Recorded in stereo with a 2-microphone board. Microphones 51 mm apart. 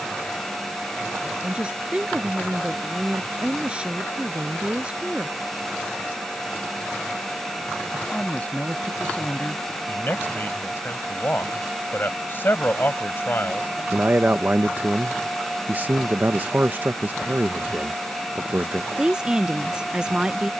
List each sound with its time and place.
1.4 s a woman speaking: 20° right (ahead or behind)
7.9 s a man speaking: 30° left (ahead or behind)
9.9 s a man speaking: 45° left (ahead or behind)
13.9 s a man speaking: 40° right (ahead or behind)
19.0 s a woman speaking: 20° right (ahead or behind)